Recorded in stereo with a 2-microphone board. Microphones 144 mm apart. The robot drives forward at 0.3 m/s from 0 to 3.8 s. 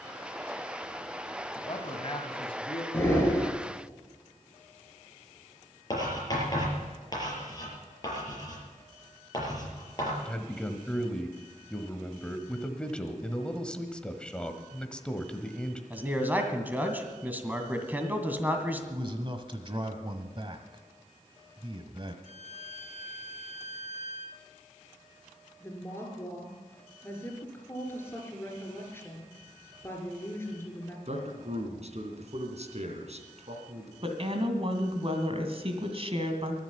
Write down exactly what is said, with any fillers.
Had begun early, you'll remember, with a vigil in a little sweetstuff shop next door to the Angel. As near as I can judge, Miss Margaret Kendall does not res- It was enough to drive one back. Be it that. The Magua, as if recalled to such a recollection by the allusion to the necklace. Doctor Groom stood at the foot of the stairs, talking with the... But Anna wondered whether a secret shared by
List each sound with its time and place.
1.6 s a man speaking: 40° left (ahead or behind), 1.9 m
2.9 s breathing: 15° left (ahead or behind), 3.5 m
5.9 s writing: 30° left (ahead or behind), 6.5 m
10.2 s a man speaking: 5° left (ahead or behind), 1.4 m
15.9 s a man speaking: 15° right (ahead or behind), 2.0 m
18.9 s a man speaking: 40° right (ahead or behind), 1.2 m
22.2 s a violin: 50° right (ahead or behind), 3 m
25.6 s a woman speaking: 15° left (ahead or behind), 3.5 m
31.1 s a man speaking: 55° right (ahead or behind), 2.5 m
34.0 s a woman speaking: 45° right (ahead or behind), 2 m